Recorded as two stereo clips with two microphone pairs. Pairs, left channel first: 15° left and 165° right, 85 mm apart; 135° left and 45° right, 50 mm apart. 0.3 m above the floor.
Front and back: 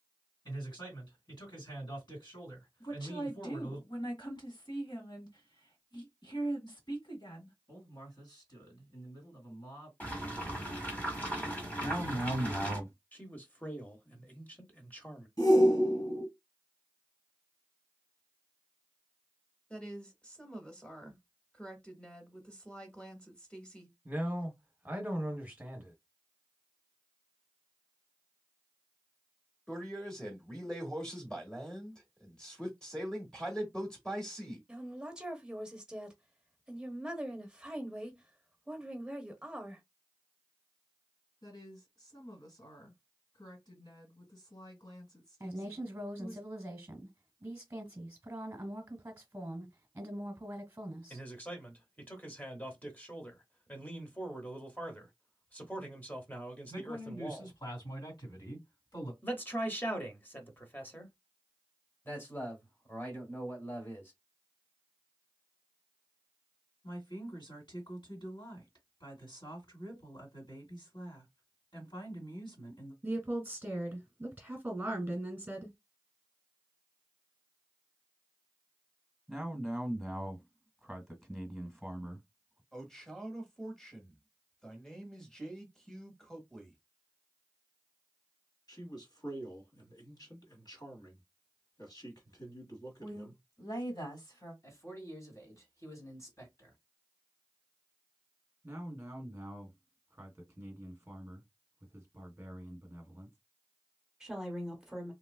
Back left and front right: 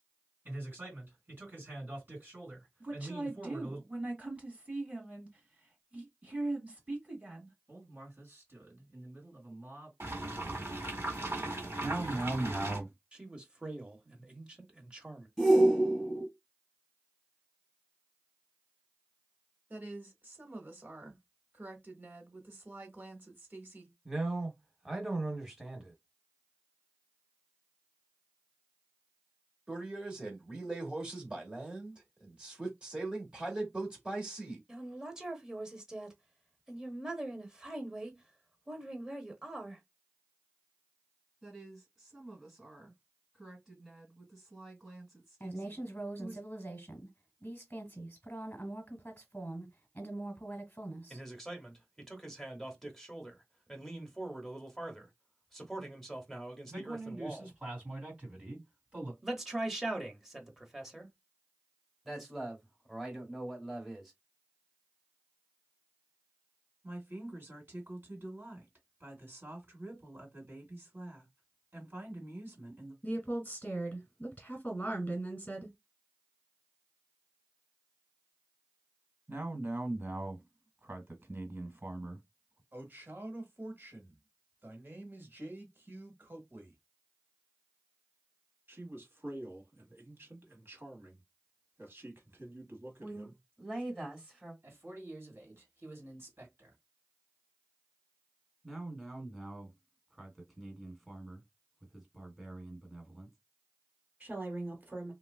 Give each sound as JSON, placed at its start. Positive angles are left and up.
{"t": 0.5, "sound": "a man speaking", "azimuth_deg": -10, "distance_m": 2.5}
{"t": 2.8, "sound": "a woman speaking", "azimuth_deg": 15, "distance_m": 1.8}
{"t": 7.7, "sound": "a man speaking", "azimuth_deg": -10, "distance_m": 2.5}
{"t": 10.0, "sound": "boiling", "azimuth_deg": -55, "distance_m": 1.4}
{"t": 11.8, "sound": "a man speaking", "azimuth_deg": -35, "distance_m": 1.9}
{"t": 13.1, "sound": "a man speaking", "azimuth_deg": -20, "distance_m": 0.9}
{"t": 15.4, "sound": "a shout", "azimuth_deg": 40, "distance_m": 2.5}
{"t": 19.7, "sound": "a woman speaking", "azimuth_deg": -60, "distance_m": 1.1}
{"t": 24.1, "sound": "a man speaking", "azimuth_deg": -120, "distance_m": 1.0}
{"t": 29.7, "sound": "a man speaking", "azimuth_deg": -50, "distance_m": 1.5}
{"t": 34.7, "sound": "a woman speaking", "azimuth_deg": -100, "distance_m": 0.9}
{"t": 41.4, "sound": "a woman speaking", "azimuth_deg": 35, "distance_m": 2.5}
{"t": 45.4, "sound": "a woman speaking", "azimuth_deg": 150, "distance_m": 1.1}
{"t": 51.1, "sound": "a man speaking", "azimuth_deg": 55, "distance_m": 1.1}
{"t": 56.7, "sound": "a man speaking", "azimuth_deg": 15, "distance_m": 2.5}
{"t": 59.2, "sound": "a man speaking", "azimuth_deg": 30, "distance_m": 0.9}
{"t": 62.0, "sound": "a man speaking", "azimuth_deg": 35, "distance_m": 1.5}
{"t": 66.8, "sound": "a woman speaking", "azimuth_deg": 0, "distance_m": 2.5}
{"t": 73.0, "sound": "a woman speaking", "azimuth_deg": 150, "distance_m": 1.5}
{"t": 79.3, "sound": "a man speaking", "azimuth_deg": -75, "distance_m": 1.7}
{"t": 82.7, "sound": "a man speaking", "azimuth_deg": -70, "distance_m": 1.2}
{"t": 88.7, "sound": "a man speaking", "azimuth_deg": -15, "distance_m": 1.6}
{"t": 93.0, "sound": "a woman speaking", "azimuth_deg": 25, "distance_m": 2.5}
{"t": 94.6, "sound": "a man speaking", "azimuth_deg": -30, "distance_m": 2.0}
{"t": 98.6, "sound": "a man speaking", "azimuth_deg": -130, "distance_m": 1.1}
{"t": 104.2, "sound": "a woman speaking", "azimuth_deg": -90, "distance_m": 1.7}